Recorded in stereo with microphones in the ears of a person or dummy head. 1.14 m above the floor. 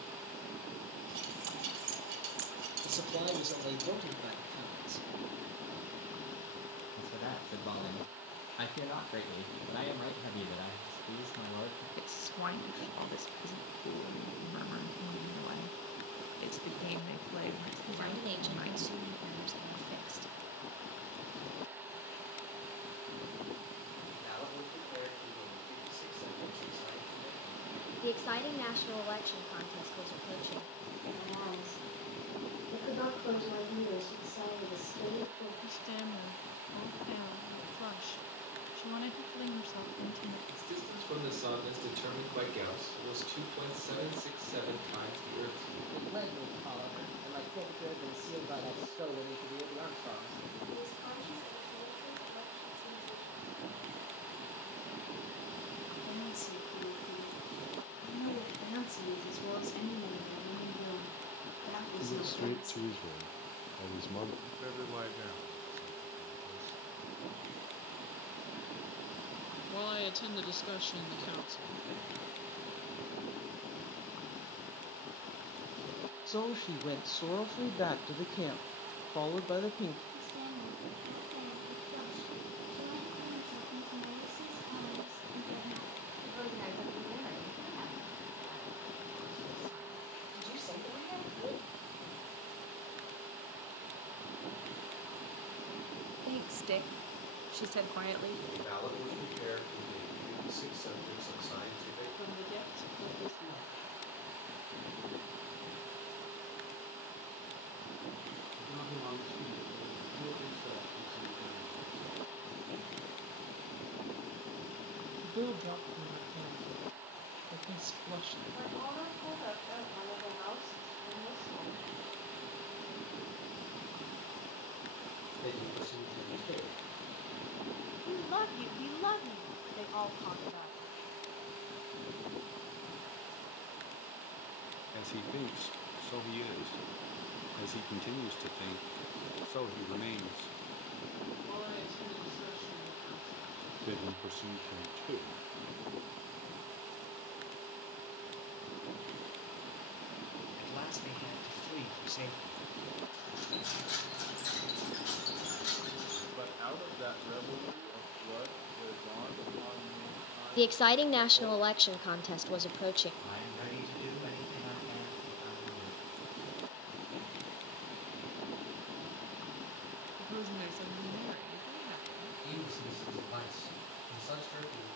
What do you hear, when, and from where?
1.1 s cutlery clinking: 65° right (ahead or behind), 3 m
2.8 s a man speaking: 50° right (ahead or behind), 1.8 m
7.0 s a man speaking: 60° left (ahead or behind), 1.4 m
12.0 s a woman speaking: 65° left (ahead or behind), 1.1 m
17.9 s a woman speaking: 45° right (ahead or behind), 1.9 m
24.1 s a man speaking: 20° left (ahead or behind), 6.5 m
28.0 s a woman speaking: 15° left (ahead or behind), 1.0 m
31.0 s a woman speaking: 55° left (ahead or behind), 4 m
35.6 s a woman speaking: 65° left (ahead or behind), 0.8 m
40.5 s a man speaking: 45° right (ahead or behind), 3.5 m
45.9 s a man speaking: 15° right (ahead or behind), 1.5 m
50.7 s a woman speaking: 55° left (ahead or behind), 4.5 m
56.1 s a woman speaking: 65° left (ahead or behind), 2.5 m
62.0 s a man speaking: 20° left (ahead or behind), 0.6 m
64.4 s a man speaking: 15° right (ahead or behind), 0.7 m
69.7 s a woman speaking: 30° left (ahead or behind), 0.9 m
76.3 s a woman speaking: 20° left (ahead or behind), 0.9 m
80.1 s a woman speaking: 45° right (ahead or behind), 1.5 m
86.2 s a woman speaking: 5° right (ahead or behind), 3.5 m
90.3 s a woman speaking: centre (ahead or behind), 7 m
96.3 s a woman speaking: 80° right, 0.9 m
98.5 s a man speaking: 20° left (ahead or behind), 4 m
102.2 s a woman speaking: 40° left (ahead or behind), 2 m
108.6 s a man speaking: 25° right (ahead or behind), 3 m
115.2 s a woman speaking: 30° right (ahead or behind), 1.8 m
118.5 s a woman speaking: 15° left (ahead or behind), 5 m
125.4 s a man speaking: 70° left (ahead or behind), 4 m
128.1 s a woman speaking: 35° left (ahead or behind), 0.9 m
134.9 s a man speaking: 35° left (ahead or behind), 0.5 m
141.4 s a woman speaking: 25° left (ahead or behind), 5 m
143.9 s a man speaking: 40° right (ahead or behind), 0.9 m
150.6 s a man speaking: 50° left (ahead or behind), 1.7 m
153.1 s cutlery clinking: 85° left, 3.5 m
156.4 s a man speaking: 25° right (ahead or behind), 1.6 m
160.6 s a woman speaking: 25° left (ahead or behind), 0.5 m
163.2 s a man speaking: 25° left (ahead or behind), 7 m
170.2 s a woman speaking: 40° right (ahead or behind), 1.1 m
172.4 s a man speaking: 50° left (ahead or behind), 8.5 m